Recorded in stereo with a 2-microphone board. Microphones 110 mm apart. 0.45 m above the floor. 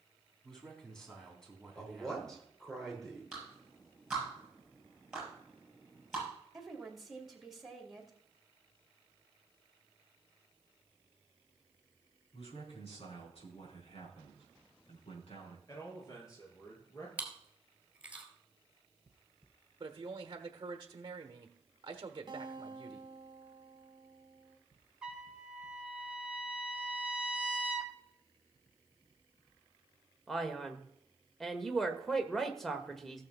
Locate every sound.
0.4 s a man speaking: 5° left (ahead or behind), 3.5 m
1.8 s a woman speaking: 5° left (ahead or behind), 5.5 m
3.3 s a clap: centre (ahead or behind), 7 m
6.5 s a woman speaking: centre (ahead or behind), 2.5 m
12.3 s a man speaking: 65° left (ahead or behind), 5 m
15.7 s a man speaking: 30° left (ahead or behind), 7 m
17.2 s chewing: 15° right (ahead or behind), 2.5 m
19.8 s a man speaking: 40° right (ahead or behind), 1.2 m
22.3 s a guitar: 45° right (ahead or behind), 1.5 m
25.0 s a trumpet: 5° right (ahead or behind), 1.7 m
30.3 s a man speaking: centre (ahead or behind), 1.5 m